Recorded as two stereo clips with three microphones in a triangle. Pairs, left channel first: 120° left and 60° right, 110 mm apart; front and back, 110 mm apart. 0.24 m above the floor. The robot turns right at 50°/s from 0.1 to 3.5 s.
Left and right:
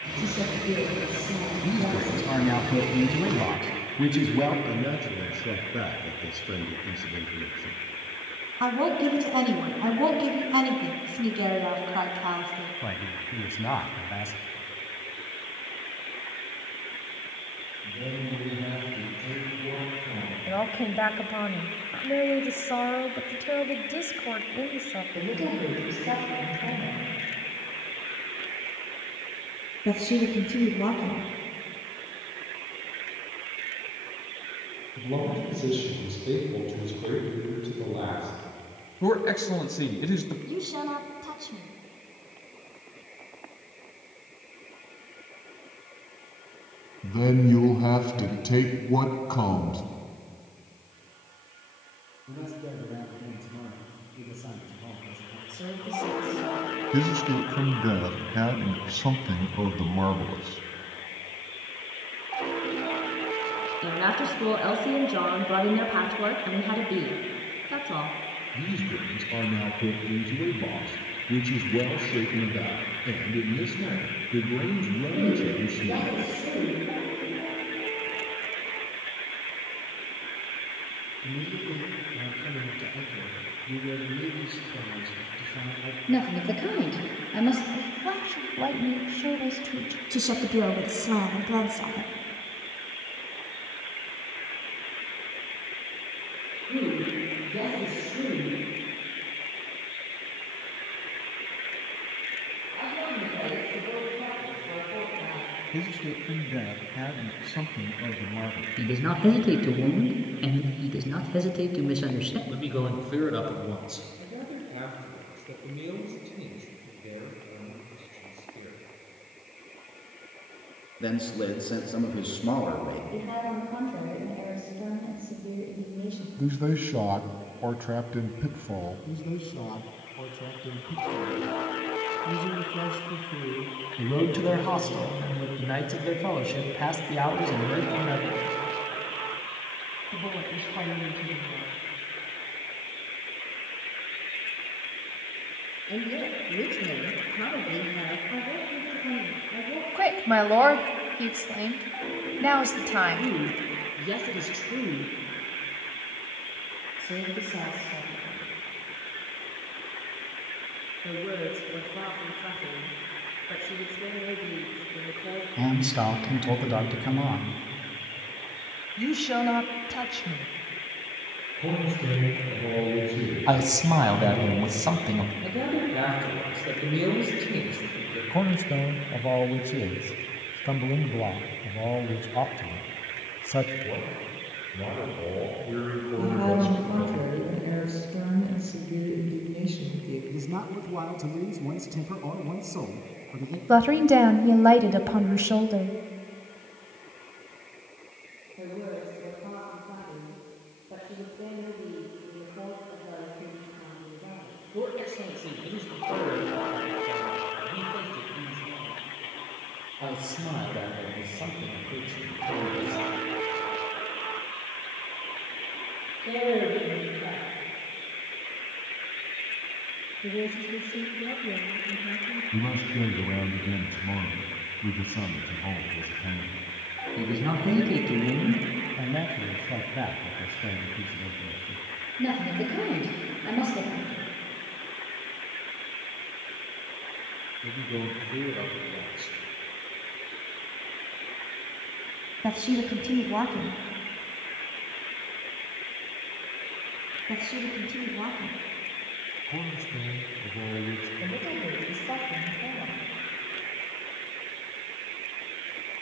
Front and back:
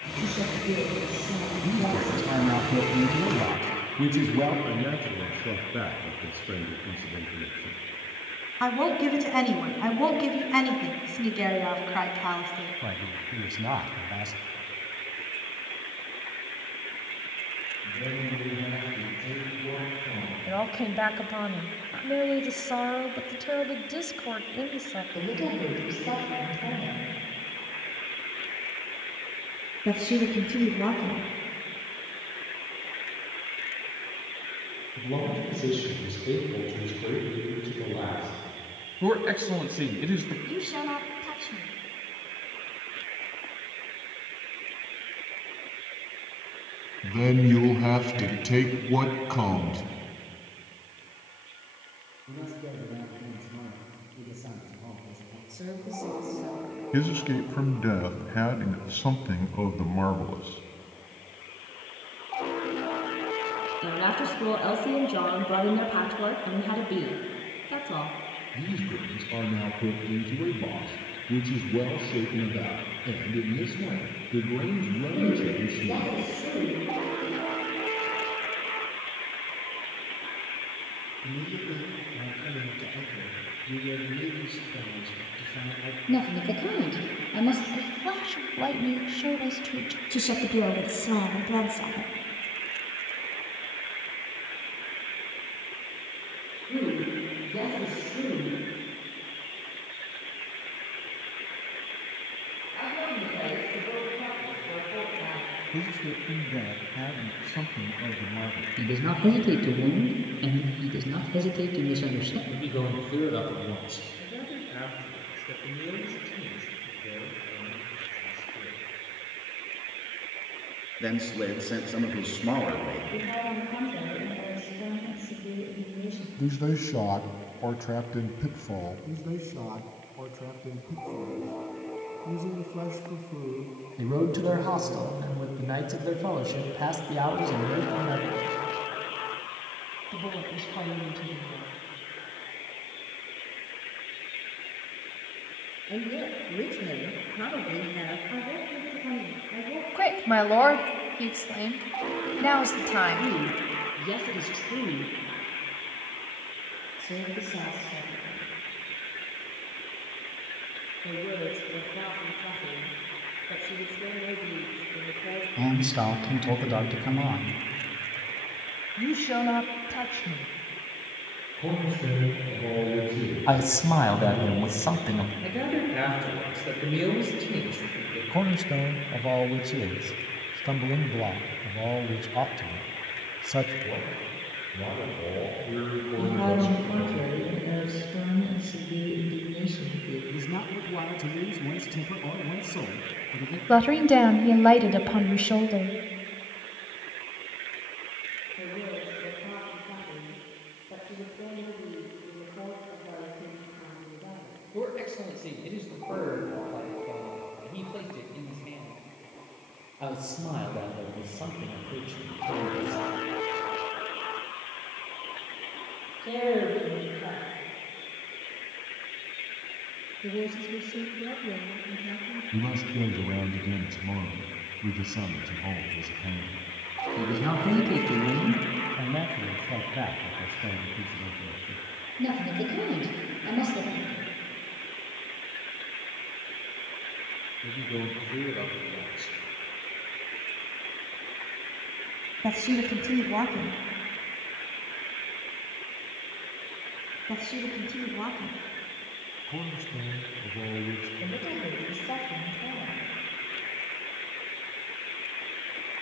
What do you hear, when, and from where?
0.2 s a woman speaking: straight behind, 5 m; by 2.5 s 65° right, 5 m
1.6 s a man speaking: 130° left, 1.6 m; by 4.5 s 135° right, 1.6 m
4.7 s a man speaking: 110° right, 2.5 m
8.6 s a woman speaking: 85° right, 2 m
12.8 s a man speaking: 170° left, 1.3 m
17.8 s a man speaking: 65° right, 7.5 m
20.5 s a woman speaking: 80° left, 1.0 m
25.1 s a woman speaking: 55° right, 8 m
29.9 s a woman speaking: 75° left, 3 m
35.0 s a man speaking: 30° right, 8.5 m
39.0 s a man speaking: 120° left, 1.1 m
40.5 s a woman speaking: 100° right, 2 m
47.0 s a man speaking: 90° left, 1.8 m
52.3 s a man speaking: 120° right, 7 m
55.5 s a woman speaking: 120° right, 4.5 m
56.9 s a man speaking: 55° right, 1.1 m
63.8 s a woman speaking: 15° right, 2.5 m
68.5 s a man speaking: 40° left, 3.5 m
75.1 s a woman speaking: 60° right, 8.5 m
81.2 s a man speaking: 30° right, 4.5 m
86.1 s a woman speaking: 35° left, 4.5 m
87.7 s a woman speaking: 95° right, 1.4 m
90.1 s a woman speaking: 10° right, 2 m
96.7 s a woman speaking: 55° right, 9.5 m
102.8 s a woman speaking: 40° right, 8.5 m
105.7 s a man speaking: 35° left, 1.1 m
108.8 s a man speaking: 145° right, 2.5 m
112.5 s a man speaking: 25° left, 3.5 m
114.2 s a man speaking: 60° right, 4.5 m
121.0 s a man speaking: 80° left, 3 m
123.1 s a woman speaking: 20° right, 6.5 m
126.4 s a man speaking: 10° right, 1.1 m
129.1 s a man speaking: 120° left, 2 m
134.0 s a man speaking: 165° right, 2 m
140.1 s a woman speaking: 10° left, 2 m
145.9 s a woman speaking: 65° left, 3.5 m
148.3 s a woman speaking: 115° right, 2.5 m
149.9 s a woman speaking: 30° right, 1.0 m
153.2 s a woman speaking: 35° right, 2.5 m
157.0 s a woman speaking: 10° left, 5 m
161.0 s a woman speaking: 5° left, 4 m
165.6 s a man speaking: 120° right, 1.5 m
169.0 s a woman speaking: 30° left, 1.1 m
171.6 s a man speaking: 75° right, 6.5 m
173.5 s a man speaking: 45° right, 1.5 m
175.4 s a man speaking: 95° right, 5 m
178.3 s a man speaking: 105° left, 1.0 m
183.8 s a man speaking: 15° left, 5.5 m
186.2 s a woman speaking: 35° right, 4.5 m
190.3 s a man speaking: 10° right, 1.7 m
193.7 s a woman speaking: 65° right, 1.0 m
198.6 s a woman speaking: 35° right, 5.5 m
204.7 s a man speaking: 80° right, 4.5 m
210.0 s a man speaking: 100° right, 4.5 m
216.2 s a woman speaking: 85° right, 8.5 m
220.2 s a woman speaking: 50° left, 4.5 m
222.5 s a man speaking: straight behind, 1.4 m
227.2 s a man speaking: 90° right, 2.5 m
229.0 s a man speaking: 120° right, 1.4 m
232.2 s a woman speaking: 135° right, 5.5 m
237.6 s a man speaking: 30° right, 3.5 m
242.4 s a woman speaking: 130° right, 1.3 m
247.3 s a woman speaking: 80° right, 2.0 m
249.5 s a man speaking: 60° left, 2.0 m
251.2 s a woman speaking: 5° left, 5.5 m